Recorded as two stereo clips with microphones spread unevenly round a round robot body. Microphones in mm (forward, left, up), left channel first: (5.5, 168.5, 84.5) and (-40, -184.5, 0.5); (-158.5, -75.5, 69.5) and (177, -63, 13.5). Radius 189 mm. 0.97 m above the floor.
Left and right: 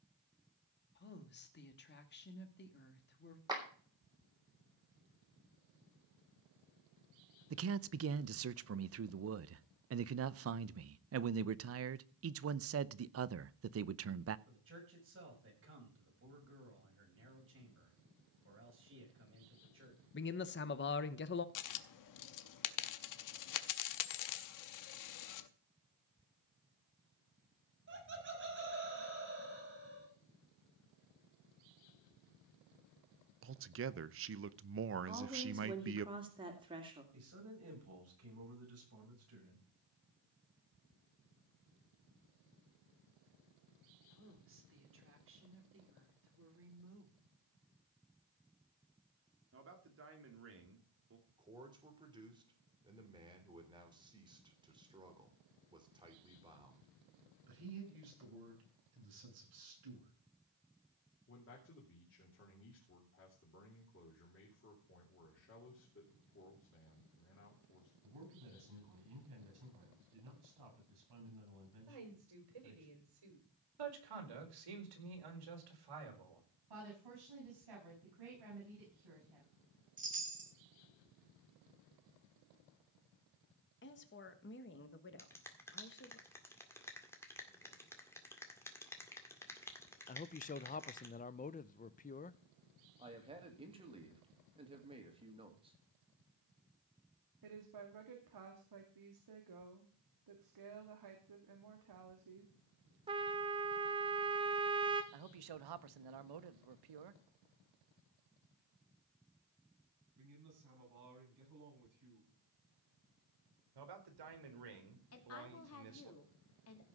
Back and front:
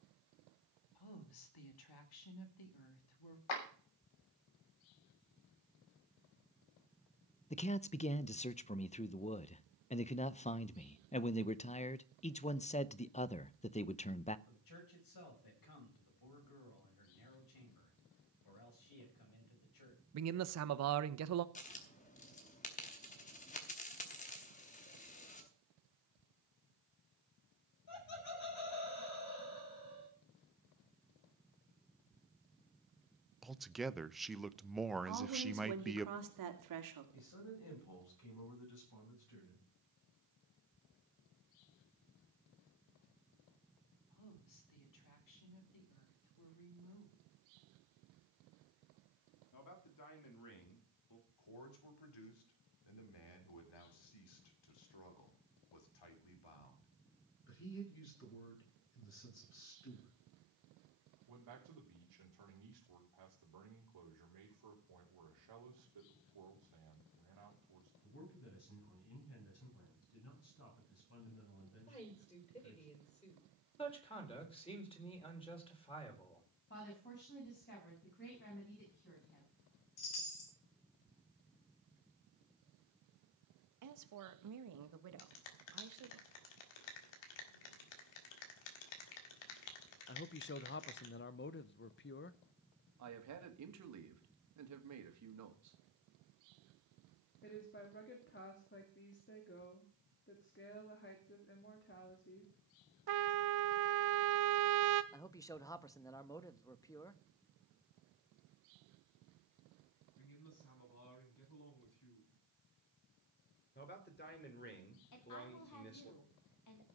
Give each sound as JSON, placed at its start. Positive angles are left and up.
{"t": 0.9, "sound": "a woman speaking", "azimuth_deg": 145, "distance_m": 1.7}
{"t": 3.5, "sound": "a clap", "azimuth_deg": -175, "distance_m": 3.5}
{"t": 7.5, "sound": "a man speaking", "azimuth_deg": -105, "distance_m": 0.6}
{"t": 14.5, "sound": "a man speaking", "azimuth_deg": -155, "distance_m": 5.5}
{"t": 20.1, "sound": "a man speaking", "azimuth_deg": 15, "distance_m": 0.8}
{"t": 21.6, "sound": "a dropped coin", "azimuth_deg": 115, "distance_m": 0.8}
{"t": 27.9, "sound": "laughter", "azimuth_deg": -155, "distance_m": 7.0}
{"t": 33.4, "sound": "a man speaking", "azimuth_deg": -80, "distance_m": 0.7}
{"t": 35.1, "sound": "a woman speaking", "azimuth_deg": -20, "distance_m": 2.0}
{"t": 37.1, "sound": "a man speaking", "azimuth_deg": -145, "distance_m": 6.5}
{"t": 44.1, "sound": "a woman speaking", "azimuth_deg": -150, "distance_m": 3.5}
{"t": 49.5, "sound": "a man speaking", "azimuth_deg": -145, "distance_m": 3.0}
{"t": 51.3, "sound": "a man speaking", "azimuth_deg": -175, "distance_m": 2.5}
{"t": 57.5, "sound": "a man speaking", "azimuth_deg": -125, "distance_m": 9.5}
{"t": 61.3, "sound": "a man speaking", "azimuth_deg": 25, "distance_m": 3.0}
{"t": 68.0, "sound": "a man speaking", "azimuth_deg": -130, "distance_m": 6.5}
{"t": 71.9, "sound": "a woman speaking", "azimuth_deg": -105, "distance_m": 5.5}
{"t": 73.8, "sound": "a man speaking", "azimuth_deg": -100, "distance_m": 4.0}
{"t": 76.7, "sound": "a woman speaking", "azimuth_deg": -120, "distance_m": 6.0}
{"t": 80.0, "sound": "a chime", "azimuth_deg": -165, "distance_m": 3.5}
{"t": 83.8, "sound": "a woman speaking", "azimuth_deg": 20, "distance_m": 1.4}
{"t": 85.2, "sound": "a finger snap", "azimuth_deg": 165, "distance_m": 1.8}
{"t": 90.1, "sound": "a man speaking", "azimuth_deg": 155, "distance_m": 0.5}
{"t": 93.0, "sound": "a man speaking", "azimuth_deg": -25, "distance_m": 2.0}
{"t": 97.4, "sound": "a woman speaking", "azimuth_deg": -120, "distance_m": 2.0}
{"t": 103.1, "sound": "a trumpet", "azimuth_deg": -15, "distance_m": 1.1}
{"t": 105.1, "sound": "a man speaking", "azimuth_deg": -95, "distance_m": 1.1}
{"t": 110.2, "sound": "a man speaking", "azimuth_deg": -135, "distance_m": 9.5}
{"t": 113.8, "sound": "a man speaking", "azimuth_deg": -115, "distance_m": 3.0}
{"t": 115.1, "sound": "a woman speaking", "azimuth_deg": 135, "distance_m": 2.5}